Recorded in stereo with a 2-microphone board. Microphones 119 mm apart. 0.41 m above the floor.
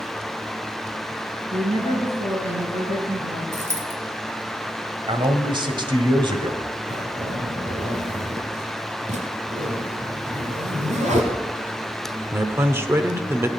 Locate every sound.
1.5 s a woman speaking: 70° right (ahead or behind), 6 m
3.5 s a dropped coin: 80° right, 2 m
5.1 s a man speaking: 40° right (ahead or behind), 1.6 m
6.9 s a zipper: 75° right (ahead or behind), 2 m
12.3 s a man speaking: 20° right (ahead or behind), 0.9 m